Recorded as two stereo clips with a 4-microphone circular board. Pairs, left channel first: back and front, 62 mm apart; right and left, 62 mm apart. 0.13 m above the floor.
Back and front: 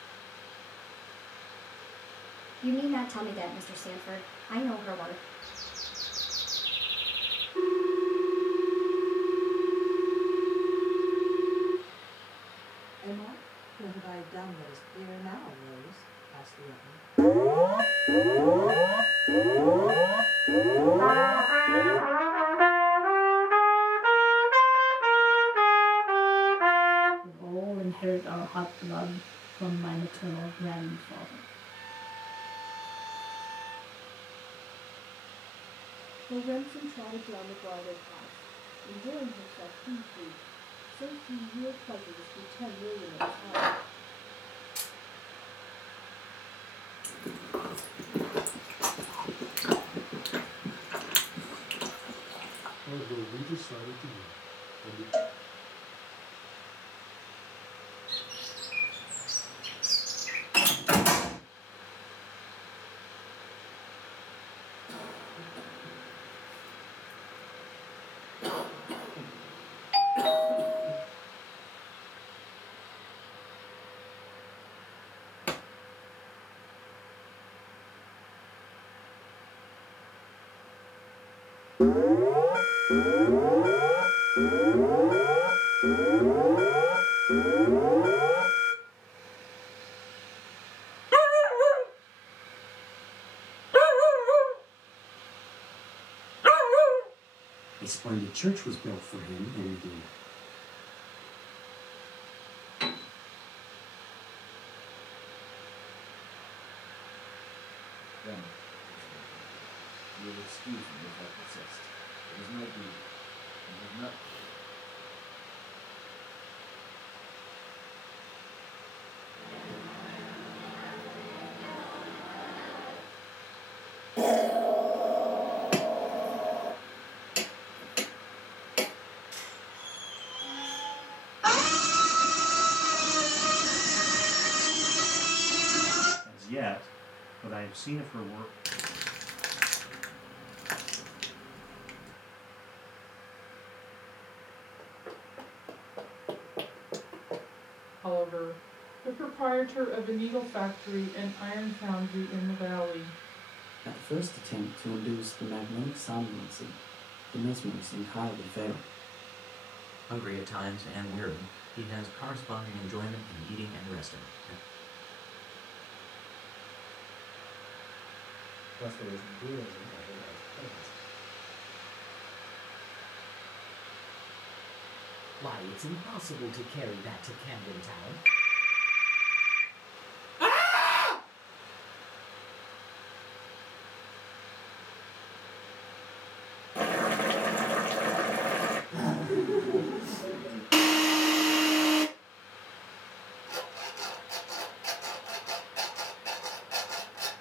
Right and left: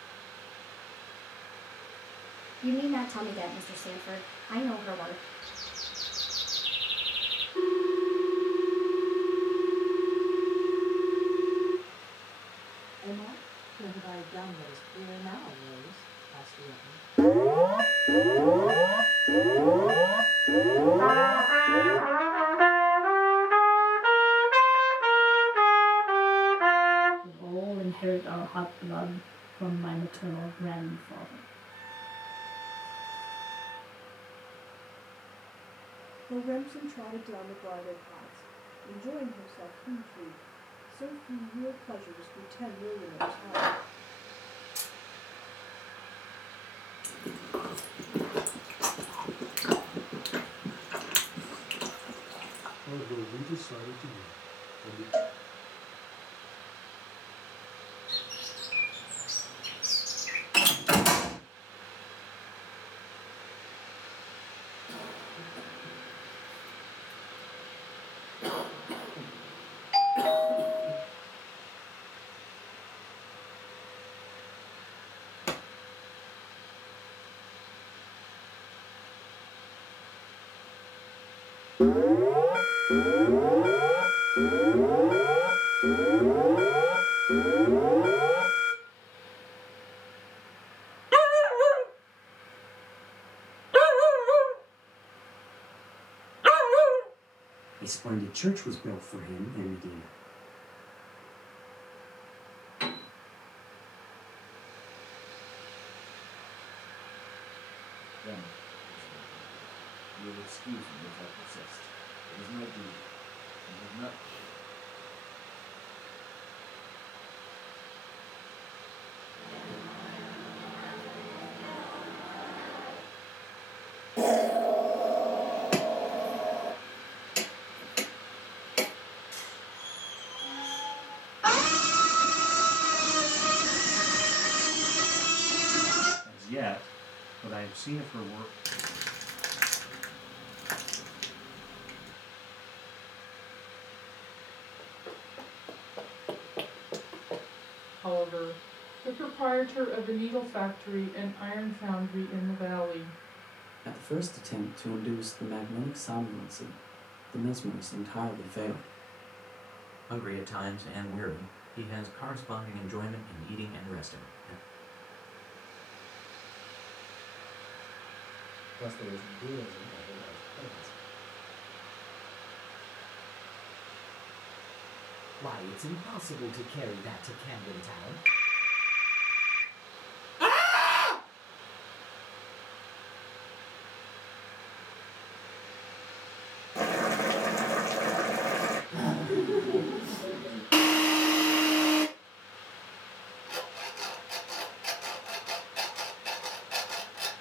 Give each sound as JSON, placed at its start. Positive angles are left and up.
{"t": 2.6, "sound": "a woman speaking", "azimuth_deg": 120, "distance_m": 1.3}
{"t": 5.4, "sound": "a bird", "azimuth_deg": 10, "distance_m": 0.9}
{"t": 7.5, "sound": "a ringtone", "azimuth_deg": -10, "distance_m": 1.3}
{"t": 13.0, "sound": "a woman speaking", "azimuth_deg": 75, "distance_m": 1.7}
{"t": 17.2, "sound": "an alarm", "azimuth_deg": -5, "distance_m": 1.1}
{"t": 21.0, "sound": "a trumpet", "azimuth_deg": 30, "distance_m": 1.9}
{"t": 27.2, "sound": "a woman speaking", "azimuth_deg": 50, "distance_m": 1.2}
{"t": 31.7, "sound": "a violin", "azimuth_deg": 85, "distance_m": 1.0}
{"t": 36.3, "sound": "a woman speaking", "azimuth_deg": -5, "distance_m": 1.5}
{"t": 43.2, "sound": "dishes clattering", "azimuth_deg": 75, "distance_m": 1.3}
{"t": 44.8, "sound": "a camera shutter", "azimuth_deg": 110, "distance_m": 1.3}
{"t": 47.0, "sound": "chewing", "azimuth_deg": 40, "distance_m": 0.8}
{"t": 52.9, "sound": "a man speaking", "azimuth_deg": 80, "distance_m": 1.3}
{"t": 55.1, "sound": "a cowbell", "azimuth_deg": 110, "distance_m": 0.9}
{"t": 58.1, "sound": "a bird", "azimuth_deg": 115, "distance_m": 1.4}
{"t": 60.5, "sound": "a door slam", "azimuth_deg": -170, "distance_m": 1.0}
{"t": 64.9, "sound": "a cough", "azimuth_deg": 70, "distance_m": 1.6}
{"t": 69.9, "sound": "a doorbell", "azimuth_deg": 60, "distance_m": 1.8}
{"t": 75.5, "sound": "a pop", "azimuth_deg": -120, "distance_m": 0.6}
{"t": 81.8, "sound": "an alarm", "azimuth_deg": 30, "distance_m": 1.3}
{"t": 91.1, "sound": "a dog barking", "azimuth_deg": 170, "distance_m": 0.5}
{"t": 97.8, "sound": "a man speaking", "azimuth_deg": 75, "distance_m": 1.2}
{"t": 102.8, "sound": "a piano", "azimuth_deg": 65, "distance_m": 1.5}
{"t": 108.2, "sound": "a man speaking", "azimuth_deg": 105, "distance_m": 2.0}
{"t": 114.2, "sound": "whispering", "azimuth_deg": 35, "distance_m": 1.7}
{"t": 119.3, "sound": "a microwave", "azimuth_deg": 75, "distance_m": 1.2}
{"t": 124.2, "sound": "an explosion", "azimuth_deg": 115, "distance_m": 1.2}
{"t": 125.7, "sound": "chopping", "azimuth_deg": -35, "distance_m": 1.1}
{"t": 129.3, "sound": "a squeak", "azimuth_deg": -60, "distance_m": 1.0}
{"t": 131.4, "sound": "a scream", "azimuth_deg": -90, "distance_m": 1.0}
{"t": 136.2, "sound": "a man speaking", "azimuth_deg": 100, "distance_m": 2.0}
{"t": 138.7, "sound": "crumpling", "azimuth_deg": 75, "distance_m": 0.6}
{"t": 144.8, "sound": "running footsteps", "azimuth_deg": -90, "distance_m": 0.7}
{"t": 148.0, "sound": "a woman speaking", "azimuth_deg": 45, "distance_m": 1.9}
{"t": 153.8, "sound": "a man speaking", "azimuth_deg": 10, "distance_m": 1.3}
{"t": 160.1, "sound": "a man speaking", "azimuth_deg": -80, "distance_m": 1.3}
{"t": 168.8, "sound": "a man speaking", "azimuth_deg": -165, "distance_m": 1.4}
{"t": 175.4, "sound": "a man speaking", "azimuth_deg": -75, "distance_m": 1.4}
{"t": 178.2, "sound": "a phone ringing", "azimuth_deg": 150, "distance_m": 0.7}
{"t": 180.4, "sound": "a scream", "azimuth_deg": -175, "distance_m": 1.1}
{"t": 186.8, "sound": "boiling", "azimuth_deg": -125, "distance_m": 0.7}
{"t": 188.9, "sound": "laughter", "azimuth_deg": -40, "distance_m": 1.3}
{"t": 190.7, "sound": "a drill", "azimuth_deg": -85, "distance_m": 0.8}
{"t": 193.5, "sound": "an alarm clock", "azimuth_deg": -170, "distance_m": 1.3}